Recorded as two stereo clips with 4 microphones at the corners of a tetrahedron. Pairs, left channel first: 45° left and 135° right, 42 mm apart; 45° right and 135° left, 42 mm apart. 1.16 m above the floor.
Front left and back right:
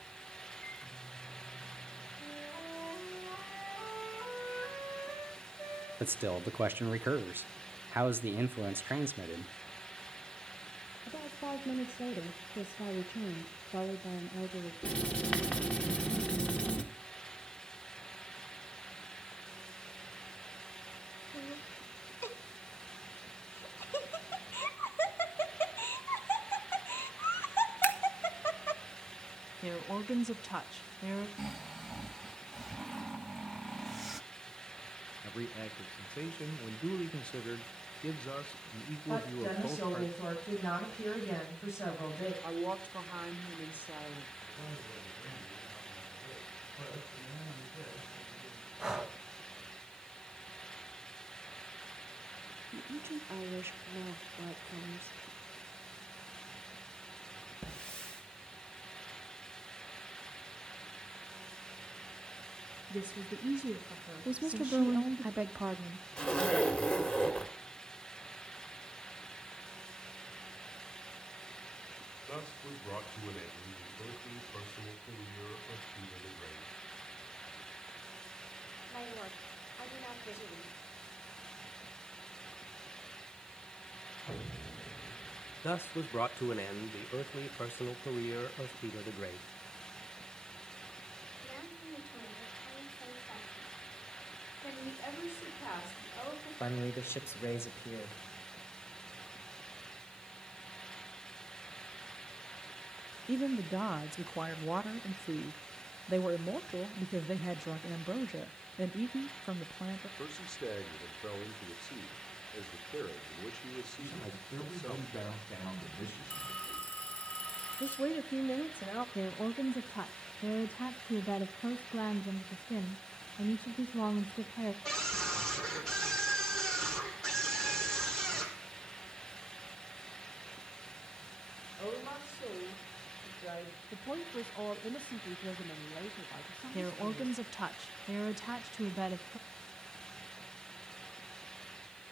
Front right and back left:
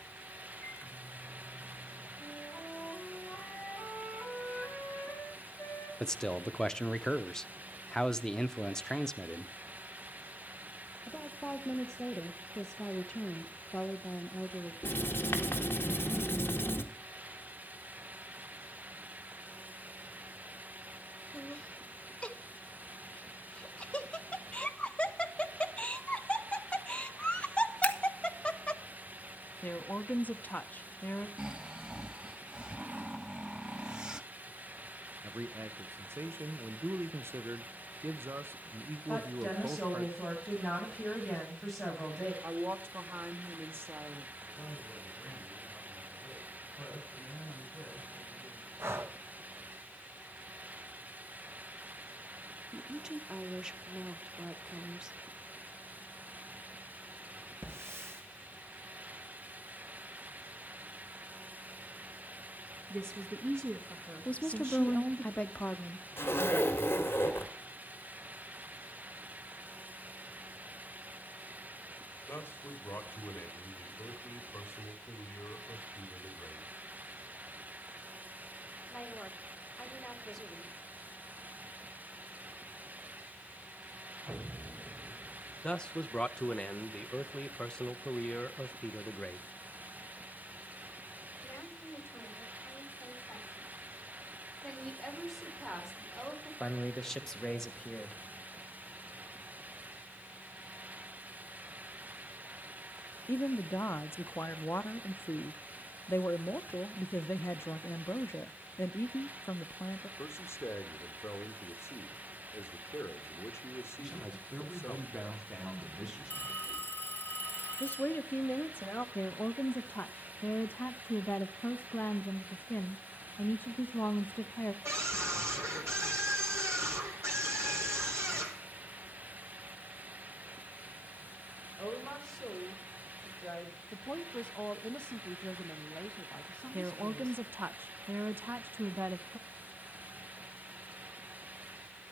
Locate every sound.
0.6 s a microwave: straight ahead, 6 m
2.2 s a flute: 25° left, 10 m
6.0 s a man speaking: 120° right, 0.7 m
11.1 s a woman speaking: 25° left, 0.9 m
14.8 s writing: 10° right, 1.7 m
21.3 s laughter: 20° left, 0.9 m
27.8 s scissors: 10° left, 1.5 m
29.6 s a woman speaking: 30° right, 0.8 m
31.4 s snoring: 160° left, 0.6 m
35.2 s a man speaking: 110° left, 0.7 m
39.1 s a woman speaking: 35° left, 8 m
42.4 s a woman speaking: 170° left, 1.5 m
44.4 s a man speaking: straight ahead, 7 m
48.8 s breathing: 145° left, 1.2 m
52.7 s a woman speaking: 155° right, 0.9 m
57.6 s a hiss: 115° left, 5 m
62.9 s a woman speaking: 160° left, 1.5 m
64.2 s a woman speaking: 85° right, 0.7 m
66.2 s a zipper: 15° right, 2.5 m
72.3 s a man speaking: 10° right, 2.5 m
78.9 s a woman speaking: 35° left, 3 m
84.3 s an explosion: 80° left, 1.7 m
85.6 s a man speaking: 25° left, 0.7 m
91.4 s a woman speaking: 10° right, 3.5 m
94.6 s a woman speaking: 45° left, 3.5 m
96.6 s a man speaking: 35° left, 1.4 m
103.3 s a woman speaking: 45° right, 0.6 m
110.2 s a man speaking: 30° right, 1.2 m
114.0 s a man speaking: 60° left, 2.5 m
116.3 s a phone ringing: straight ahead, 1.9 m
117.8 s a woman speaking: 5° left, 1.3 m
119.2 s a woman speaking: 5° right, 0.6 m
124.8 s a scream: 120° left, 4 m
131.8 s a woman speaking: 30° left, 4 m
133.9 s a woman speaking: 5° left, 0.7 m
136.7 s a woman speaking: 140° left, 0.6 m